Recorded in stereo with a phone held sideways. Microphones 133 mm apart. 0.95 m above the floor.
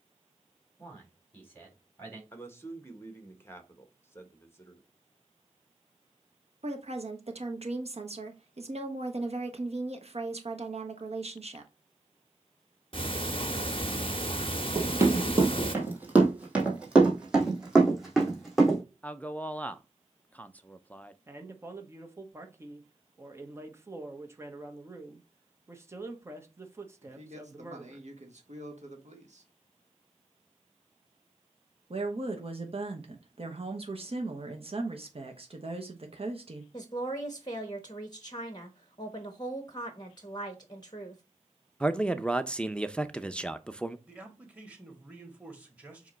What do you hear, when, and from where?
0.8 s a man speaking: 15° left (ahead or behind), 3.5 m
2.3 s a man speaking: 20° left (ahead or behind), 1.3 m
6.6 s a woman speaking: 55° right (ahead or behind), 1.2 m
12.9 s ticking: 45° left (ahead or behind), 0.8 m
14.8 s running footsteps: 25° right (ahead or behind), 1.7 m; by 18.8 s centre (ahead or behind), 4 m
19.0 s a man speaking: 10° left (ahead or behind), 0.5 m
21.3 s a man speaking: 20° right (ahead or behind), 1.2 m
27.0 s a man speaking: 65° right (ahead or behind), 1.8 m
31.9 s a woman speaking: 50° right (ahead or behind), 1.1 m
36.7 s a woman speaking: 35° left (ahead or behind), 1.1 m
41.8 s a man speaking: 10° left (ahead or behind), 0.6 m
44.1 s a man speaking: 10° right (ahead or behind), 1.7 m